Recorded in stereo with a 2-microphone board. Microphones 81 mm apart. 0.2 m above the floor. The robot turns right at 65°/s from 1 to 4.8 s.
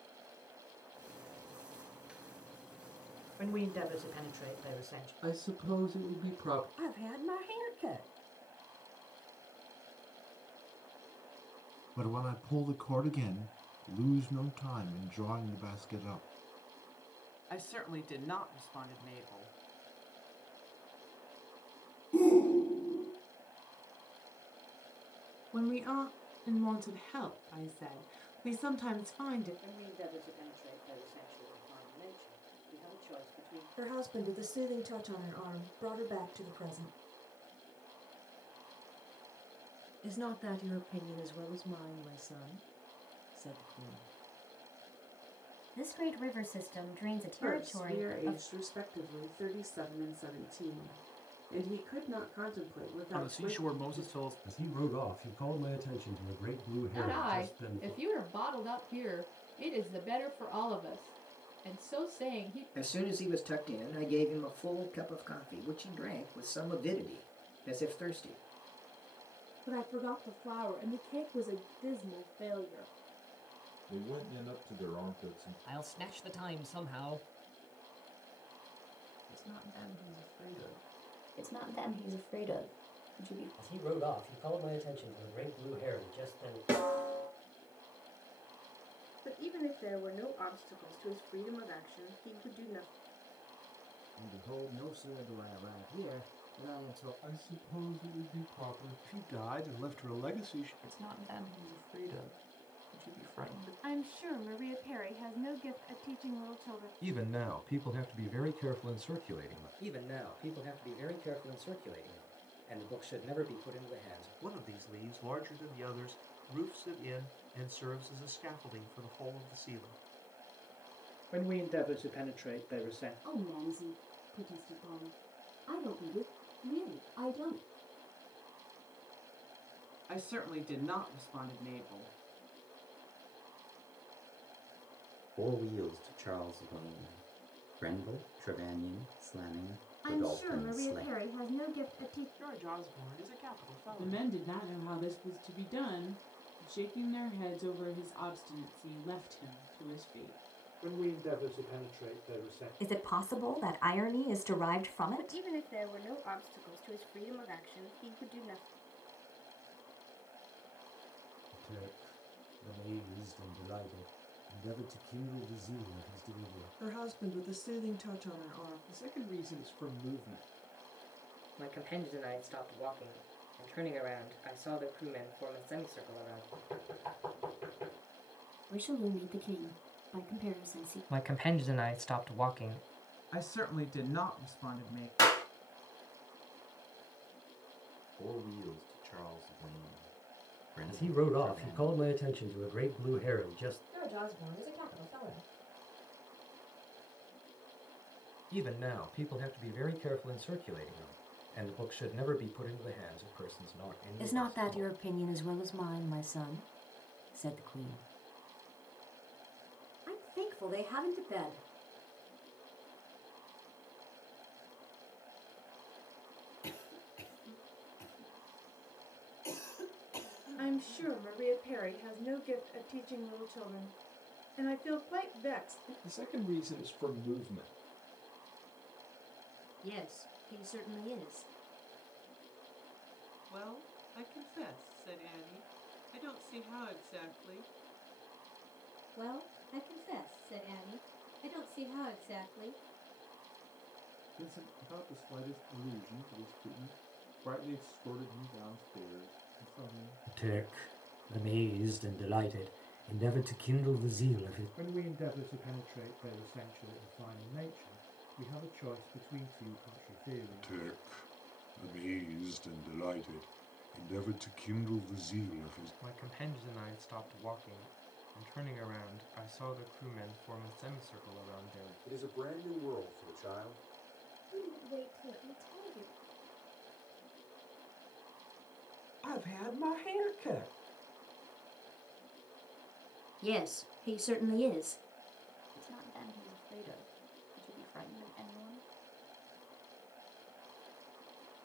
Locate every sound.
3.4 s a man speaking: 160° right, 2.5 m; by 5.1 s 65° right, 2.5 m
5.2 s a man speaking: 60° right (ahead or behind), 2 m
6.8 s a woman speaking: 20° right (ahead or behind), 1.0 m
12.0 s a man speaking: 5° left (ahead or behind), 1.2 m
17.5 s a woman speaking: 20° left (ahead or behind), 1.4 m
22.1 s a shout: 25° left (ahead or behind), 1.4 m
25.5 s a woman speaking: 10° left (ahead or behind), 1.9 m
29.6 s a man speaking: 35° right (ahead or behind), 4 m
33.8 s a woman speaking: 55° right (ahead or behind), 2.5 m
40.0 s a woman speaking: 5° left (ahead or behind), 2.5 m
45.8 s a woman speaking: 25° left (ahead or behind), 1.5 m
47.4 s a woman speaking: 40° right (ahead or behind), 1.9 m
53.1 s a man speaking: 20° left (ahead or behind), 1.1 m
54.5 s a man speaking: 45° left (ahead or behind), 2 m
56.9 s a woman speaking: 15° right (ahead or behind), 3.5 m
62.8 s a man speaking: 20° left (ahead or behind), 2.5 m
69.7 s a woman speaking: 25° right (ahead or behind), 4 m
73.9 s a man speaking: 65° right (ahead or behind), 3 m
75.7 s a man speaking: centre (ahead or behind), 1.0 m
79.3 s a woman speaking: 45° left (ahead or behind), 2 m
81.4 s a woman speaking: 30° left (ahead or behind), 3 m
83.6 s a man speaking: 25° left (ahead or behind), 4 m
86.7 s a snare drum: 20° right (ahead or behind), 3.5 m
89.2 s a woman speaking: 40° left (ahead or behind), 1.8 m
94.2 s a man speaking: 60° right (ahead or behind), 2 m
97.2 s a man speaking: 65° right (ahead or behind), 3.5 m
99.0 s a man speaking: 5° left (ahead or behind), 1.3 m
100.8 s a woman speaking: 25° right (ahead or behind), 1.5 m
103.8 s a woman speaking: 15° right (ahead or behind), 1.3 m
107.0 s a man speaking: 10° right (ahead or behind), 1.2 m
109.8 s a man speaking: 5° left (ahead or behind), 3 m
114.4 s a man speaking: 25° right (ahead or behind), 1.3 m
121.3 s a man speaking: 10° left (ahead or behind), 3.5 m
123.2 s a woman speaking: 55° right (ahead or behind), 2.5 m
130.1 s a woman speaking: 15° right (ahead or behind), 2 m
135.4 s a man speaking: 35° right (ahead or behind), 3 m
140.0 s a woman speaking: 45° left (ahead or behind), 1.9 m
142.4 s a woman speaking: 10° right (ahead or behind), 1.3 m
143.9 s a woman speaking: 45° left (ahead or behind), 1.5 m
150.8 s a man speaking: 35° right (ahead or behind), 4.5 m
152.8 s a woman speaking: 40° left (ahead or behind), 1.3 m
155.2 s a woman speaking: 20° left (ahead or behind), 1.3 m
161.5 s a man speaking: 45° right (ahead or behind), 2.0 m
166.8 s a woman speaking: centre (ahead or behind), 2.5 m
168.9 s a man speaking: 10° left (ahead or behind), 1.5 m
171.6 s a man speaking: 15° right (ahead or behind), 3.5 m
176.5 s knocking: 30° right (ahead or behind), 5 m
178.7 s a woman speaking: 20° right (ahead or behind), 1.7 m
181.1 s a man speaking: 10° left (ahead or behind), 1.0 m
183.3 s a woman speaking: 45° left (ahead or behind), 1.9 m
185.2 s a clap: 45° left (ahead or behind), 2.5 m
188.2 s a man speaking: 20° left (ahead or behind), 1.2 m
190.9 s a man speaking: 25° left (ahead or behind), 1.1 m
193.9 s a woman speaking: 60° right (ahead or behind), 3.5 m
198.5 s a man speaking: 20° left (ahead or behind), 1.1 m
204.2 s a woman speaking: 25° left (ahead or behind), 1.2 m
210.1 s a woman speaking: 30° right (ahead or behind), 2.5 m
216.6 s a cough: 40° left (ahead or behind), 1.9 m
220.6 s a woman speaking: 30° left (ahead or behind), 3 m
226.0 s a man speaking: 15° right (ahead or behind), 3.5 m
229.8 s a woman speaking: 10° left (ahead or behind), 2 m
233.5 s a woman speaking: 5° right (ahead or behind), 2.0 m
239.2 s a woman speaking: 30° right (ahead or behind), 4.5 m
244.4 s a man speaking: 10° right (ahead or behind), 1.7 m
250.3 s a man speaking: 20° right (ahead or behind), 1.1 m
254.8 s a man speaking: 30° right (ahead or behind), 1.9 m
260.5 s a man speaking: 10° left (ahead or behind), 1.2 m
266.0 s a man speaking: 10° left (ahead or behind), 1.2 m
272.1 s a man speaking: 30° right (ahead or behind), 4.5 m
274.5 s a woman speaking: 30° left (ahead or behind), 3.5 m
279.2 s a woman speaking: 20° left (ahead or behind), 1.2 m
283.4 s a woman speaking: 5° right (ahead or behind), 1.9 m
285.8 s a woman speaking: 15° left (ahead or behind), 1.5 m